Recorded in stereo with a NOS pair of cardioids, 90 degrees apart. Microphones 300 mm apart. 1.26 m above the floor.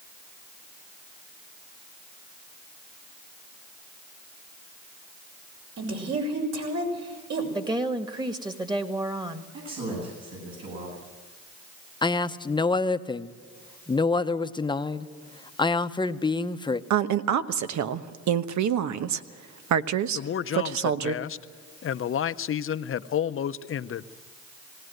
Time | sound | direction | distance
5.8 | a woman speaking | 60° right | 6.5 m
7.5 | a woman speaking | 15° right | 1.9 m
9.5 | a man speaking | 65° right | 9 m
12.0 | a man speaking | 15° left | 0.9 m
16.9 | a woman speaking | 65° right | 1.1 m
20.1 | a man speaking | 45° left | 0.8 m